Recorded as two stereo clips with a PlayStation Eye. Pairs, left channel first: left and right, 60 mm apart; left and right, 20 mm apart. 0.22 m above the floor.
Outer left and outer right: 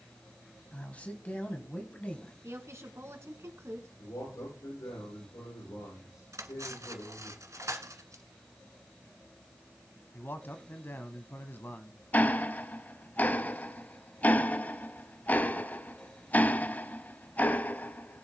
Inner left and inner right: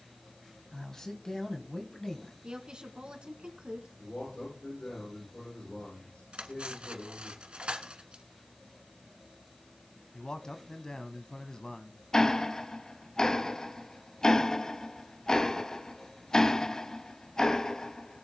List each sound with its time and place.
0.7 s a man speaking: 25° left (ahead or behind), 1.8 m
2.4 s a woman speaking: 55° right (ahead or behind), 2.5 m
4.0 s a man speaking: 85° left, 10 m
6.3 s cutlery clinking: 65° right (ahead or behind), 1.3 m
10.1 s a man speaking: 35° left (ahead or behind), 1.4 m
12.1 s ticking: 30° left (ahead or behind), 0.6 m